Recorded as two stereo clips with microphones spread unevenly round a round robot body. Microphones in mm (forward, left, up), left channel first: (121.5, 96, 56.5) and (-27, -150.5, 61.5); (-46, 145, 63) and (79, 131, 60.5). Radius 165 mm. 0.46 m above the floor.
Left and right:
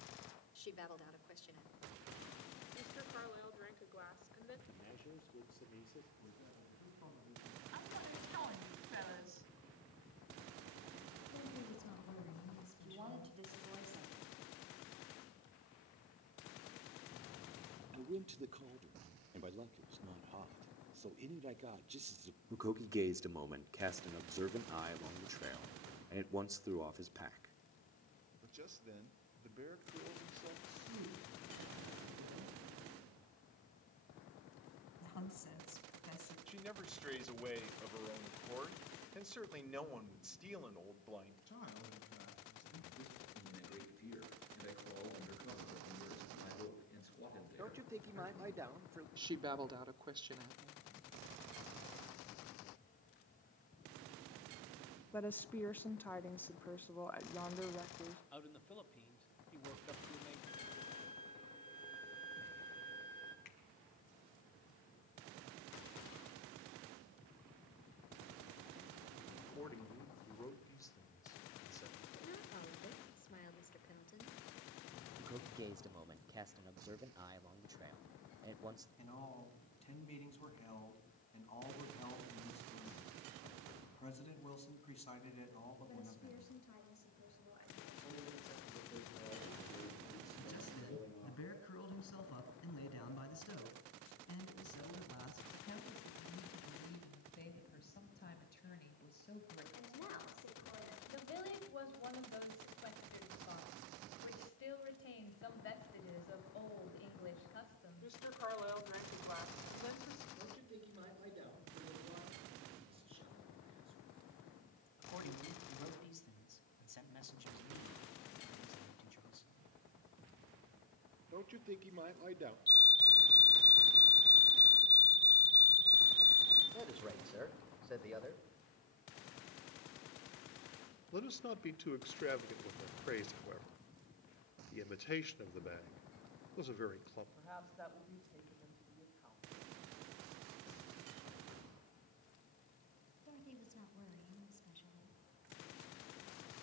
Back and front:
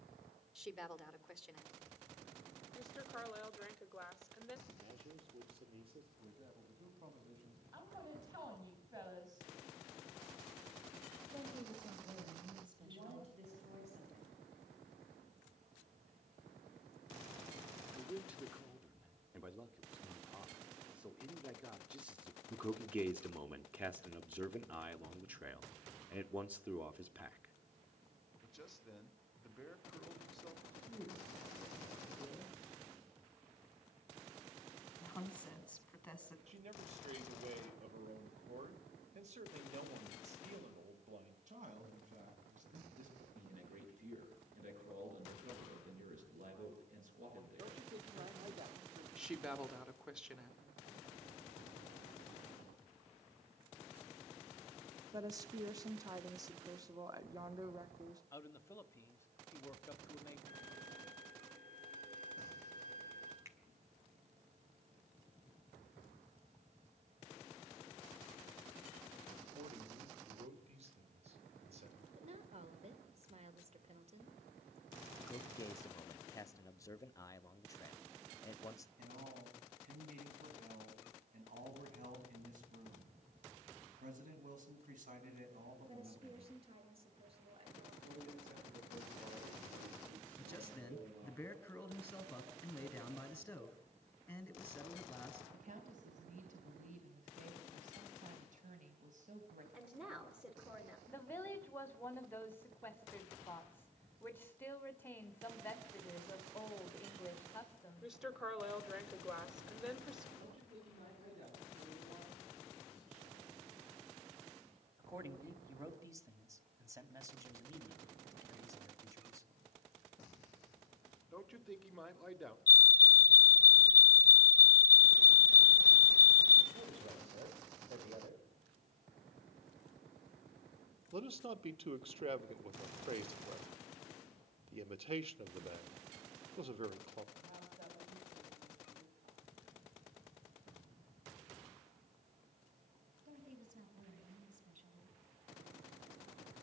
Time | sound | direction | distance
0.6 | a woman speaking | 80° left | 2.0 m
2.8 | a woman speaking | 85° left | 1.8 m
4.7 | a man speaking | 10° left | 1.7 m
6.2 | a man speaking | 45° left | 4 m
7.7 | a woman speaking | 75° right | 3.5 m
11.3 | a woman speaking | 45° left | 3 m
12.8 | a woman speaking | 50° right | 4 m
17.9 | a man speaking | 75° right | 0.8 m
22.5 | a man speaking | 60° right | 1.0 m
28.4 | a man speaking | 95° right | 1.2 m
30.7 | a woman speaking | 85° right | 8 m
35.0 | a woman speaking | 95° left | 4 m
36.5 | a man speaking | 35° right | 1.9 m
41.5 | a man speaking | 10° left | 4 m
43.0 | a man speaking | 5° left | 9 m
47.6 | a man speaking | 40° right | 1.0 m
49.2 | a woman speaking | 75° right | 1.0 m
55.1 | a woman speaking | 20° right | 0.9 m
58.3 | a man speaking | 135° left | 1.1 m
60.5 | a violin | 15° right | 6.5 m
63.5 | a finger snap | 60° left | 5 m
69.4 | a man speaking | 15° right | 2.5 m
72.2 | a woman speaking | 5° left | 2.5 m
75.2 | a man speaking | straight behind | 0.8 m
79.0 | a man speaking | 10° right | 5 m
85.9 | a woman speaking | 35° left | 8 m
88.0 | a man speaking | 20° right | 9 m
90.4 | a man speaking | 100° left | 5 m
95.5 | a woman speaking | 5° left | 3 m
99.7 | a woman speaking | 70° left | 5.5 m
101.1 | a woman speaking | 100° left | 2.0 m
108.0 | a woman speaking | 80° left | 2 m
110.4 | a man speaking | 50° right | 9 m
115.0 | a man speaking | 60° left | 3 m
121.3 | a man speaking | 90° right | 1.1 m
122.7 | a fire alarm | 105° left | 2.5 m
126.7 | a man speaking | 35° right | 2.5 m
131.1 | a man speaking | 15° left | 1.2 m
137.3 | a woman speaking | 30° right | 3.5 m
143.2 | a woman speaking | 5° right | 4 m